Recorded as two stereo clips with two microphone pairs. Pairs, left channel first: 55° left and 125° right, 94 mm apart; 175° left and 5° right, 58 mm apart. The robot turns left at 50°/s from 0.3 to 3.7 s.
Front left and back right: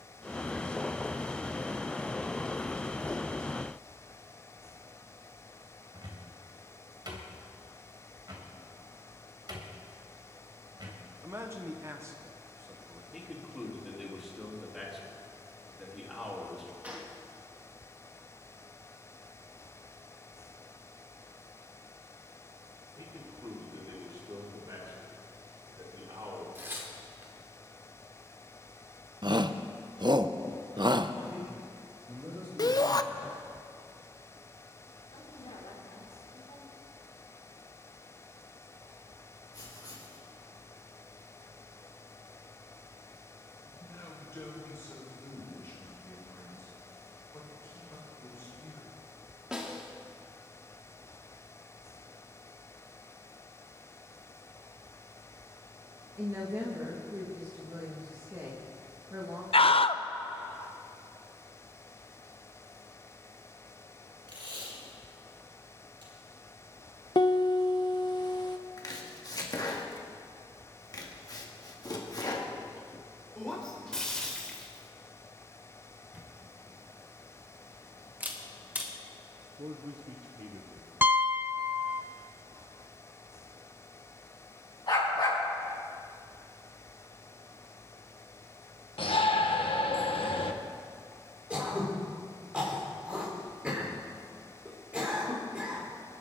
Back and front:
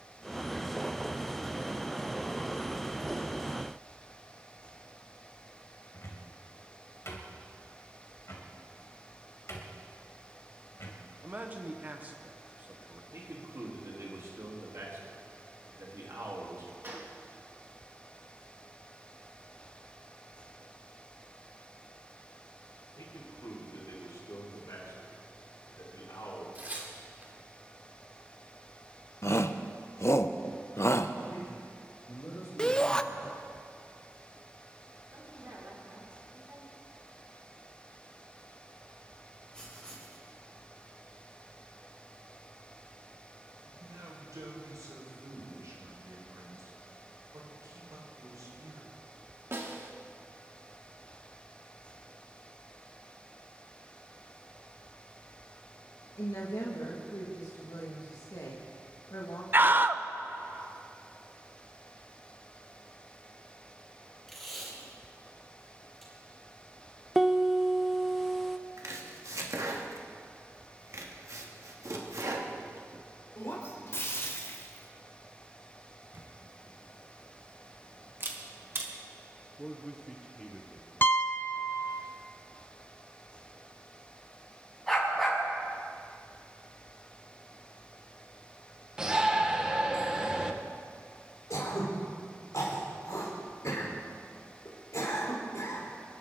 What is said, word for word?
Imagine the aspect. He concluded that they were still in the basket, that the hour was approaching. He concluded that they were still in the basket, that the hour was Don't be so foolish, my dear friends, but keep up your spirit. In November, through Mister Williams' escape, her long... What? Lord Wisby be with you.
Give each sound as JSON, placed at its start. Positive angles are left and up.
{"t": 5.9, "sound": "a cupboard door", "azimuth_deg": -155, "distance_m": 2.5}
{"t": 11.2, "sound": "a man speaking", "azimuth_deg": -65, "distance_m": 1.5}
{"t": 13.1, "sound": "a man speaking", "azimuth_deg": -35, "distance_m": 3.5}
{"t": 16.8, "sound": "a gunshot", "azimuth_deg": -50, "distance_m": 2.5}
{"t": 23.0, "sound": "a man speaking", "azimuth_deg": -170, "distance_m": 5.5}
{"t": 26.6, "sound": "tearing paper", "azimuth_deg": -60, "distance_m": 2.5}
{"t": 29.2, "sound": "a shout", "azimuth_deg": -155, "distance_m": 0.8}
{"t": 31.3, "sound": "a man speaking", "azimuth_deg": 180, "distance_m": 3.0}
{"t": 32.6, "sound": "a shout", "azimuth_deg": 100, "distance_m": 0.8}
{"t": 35.1, "sound": "a woman speaking", "azimuth_deg": 40, "distance_m": 5.5}
{"t": 39.5, "sound": "writing", "azimuth_deg": 100, "distance_m": 7.0}
{"t": 43.7, "sound": "a man speaking", "azimuth_deg": -5, "distance_m": 5.0}
{"t": 49.5, "sound": "a snare drum", "azimuth_deg": -45, "distance_m": 2.0}
{"t": 56.2, "sound": "a woman speaking", "azimuth_deg": 180, "distance_m": 2.0}
{"t": 59.5, "sound": "a scream", "azimuth_deg": 45, "distance_m": 0.7}
{"t": 64.3, "sound": "tape being pulled", "azimuth_deg": -95, "distance_m": 5.5}
{"t": 67.2, "sound": "a piano", "azimuth_deg": 80, "distance_m": 0.8}
{"t": 68.8, "sound": "chopping", "azimuth_deg": 10, "distance_m": 1.9}
{"t": 73.3, "sound": "breaking glass", "azimuth_deg": 140, "distance_m": 3.0}
{"t": 76.1, "sound": "a camera shutter", "azimuth_deg": -50, "distance_m": 2.0}
{"t": 79.6, "sound": "a man speaking", "azimuth_deg": -100, "distance_m": 1.1}
{"t": 81.0, "sound": "a piano", "azimuth_deg": -175, "distance_m": 0.6}
{"t": 84.9, "sound": "a dog barking", "azimuth_deg": 90, "distance_m": 6.0}
{"t": 89.0, "sound": "a shout", "azimuth_deg": 70, "distance_m": 1.6}
{"t": 91.5, "sound": "throat clearing", "azimuth_deg": 160, "distance_m": 4.0}